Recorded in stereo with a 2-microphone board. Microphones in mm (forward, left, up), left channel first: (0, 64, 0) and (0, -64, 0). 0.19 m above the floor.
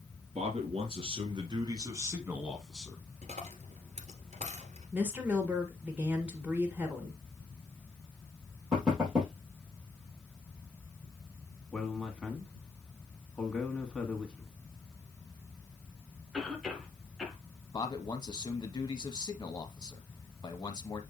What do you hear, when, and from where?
0.3 s a man speaking: 55° right (ahead or behind), 2.5 m; by 3.0 s 10° left (ahead or behind), 1.7 m
3.2 s a dropped coin: 60° right (ahead or behind), 1.5 m
4.9 s a woman speaking: 5° right (ahead or behind), 1.5 m
8.7 s knocking: 5° right (ahead or behind), 4 m
11.7 s a man speaking: 5° left (ahead or behind), 1.3 m
16.3 s a cough: centre (ahead or behind), 2.5 m
17.7 s a man speaking: 30° left (ahead or behind), 1.1 m